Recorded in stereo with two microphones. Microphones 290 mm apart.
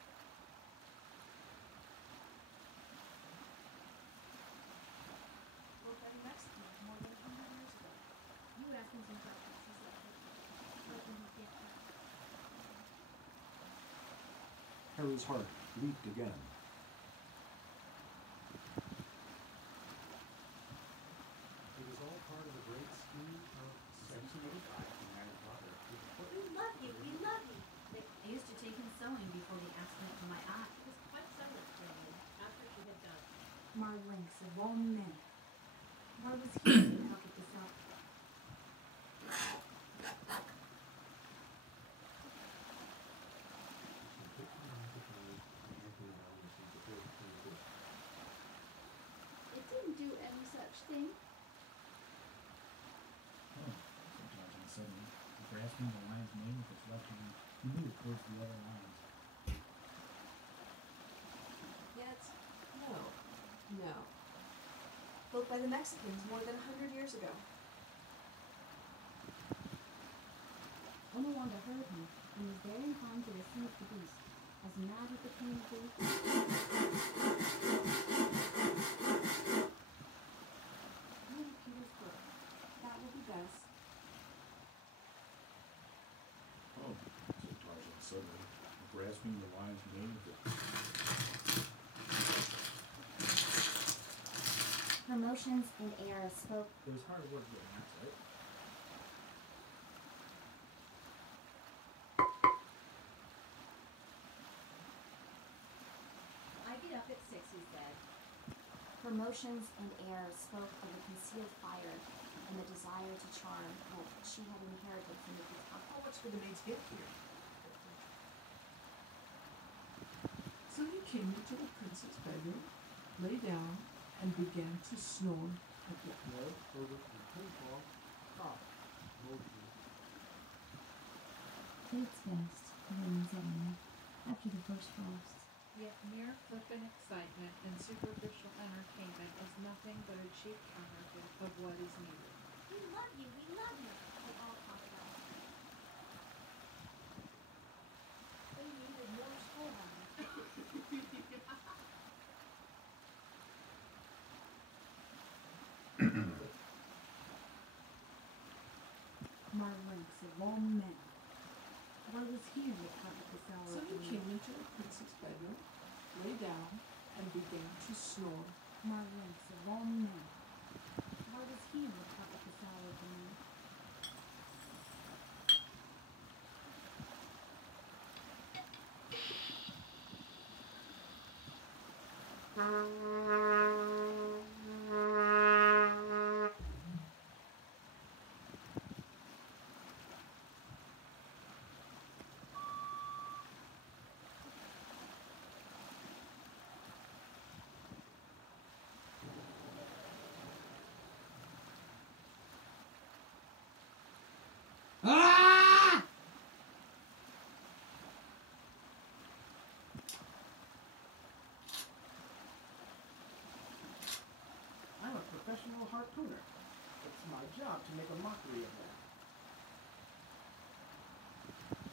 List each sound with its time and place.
5.8 s a woman speaking: 15° left (ahead or behind), 1.1 m
8.6 s a woman speaking: 40° left (ahead or behind), 2.5 m
15.0 s a man speaking: 10° right (ahead or behind), 1.0 m
21.8 s a man speaking: 20° left (ahead or behind), 1.0 m
24.0 s a man speaking: 15° left (ahead or behind), 1.5 m
26.3 s a woman speaking: 35° left (ahead or behind), 1.7 m
28.2 s a woman speaking: 25° right (ahead or behind), 1.7 m
30.8 s a woman speaking: 25° left (ahead or behind), 1.4 m
33.7 s a woman speaking: 35° right (ahead or behind), 1.3 m
36.6 s throat clearing: 50° right (ahead or behind), 0.6 m
39.2 s writing: 50° right (ahead or behind), 0.5 m
44.0 s a man speaking: 50° left (ahead or behind), 2 m
49.5 s a woman speaking: 25° left (ahead or behind), 2.0 m
53.5 s a man speaking: 50° left (ahead or behind), 2.5 m
59.5 s a door slam: 25° left (ahead or behind), 1.4 m
61.9 s a woman speaking: 15° left (ahead or behind), 1.0 m
65.3 s a woman speaking: 15° right (ahead or behind), 1.3 m
71.1 s a woman speaking: 25° right (ahead or behind), 1.6 m
76.0 s sawing: 20° left (ahead or behind), 1.4 m
81.3 s a woman speaking: 10° right (ahead or behind), 1.5 m
86.8 s a man speaking: 20° right (ahead or behind), 1.1 m
90.5 s crumpling: 60° left (ahead or behind), 0.8 m
95.1 s a woman speaking: 35° left (ahead or behind), 1.5 m
96.8 s a man speaking: 25° right (ahead or behind), 1.6 m
102.2 s frying: 60° left (ahead or behind), 0.7 m
106.6 s a woman speaking: 40° left (ahead or behind), 1.5 m
109.0 s a woman speaking: 15° left (ahead or behind), 1.4 m
115.9 s a man speaking: 35° left (ahead or behind), 1.9 m
120.7 s a woman speaking: 50° left (ahead or behind), 1.5 m
126.2 s a man speaking: 15° left (ahead or behind), 1.2 m
131.9 s a woman speaking: 50° left (ahead or behind), 2.5 m
135.7 s a woman speaking: 55° left (ahead or behind), 1.8 m
142.7 s a woman speaking: 20° left (ahead or behind), 1.3 m
148.6 s a woman speaking: 10° right (ahead or behind), 1.6 m
150.2 s laughter: centre (ahead or behind), 1.6 m
156.0 s throat clearing: 5° right (ahead or behind), 0.8 m
159.5 s a woman speaking: 50° left (ahead or behind), 2 m
163.7 s a woman speaking: 20° right (ahead or behind), 1.2 m
168.8 s a woman speaking: 30° left (ahead or behind), 1.1 m
174.0 s a clink: 50° right (ahead or behind), 1.2 m
178.2 s a hiss: 30° left (ahead or behind), 0.6 m
182.6 s a trumpet: 40° right (ahead or behind), 0.6 m
186.6 s a splash: 65° left (ahead or behind), 0.6 m
192.5 s a flute: 65° right (ahead or behind), 0.8 m
199.2 s an explosion: centre (ahead or behind), 1.5 m
205.0 s a scream: 20° right (ahead or behind), 1.5 m
210.1 s a camera shutter: 25° left (ahead or behind), 1.6 m
215.0 s a man speaking: 25° left (ahead or behind), 1.5 m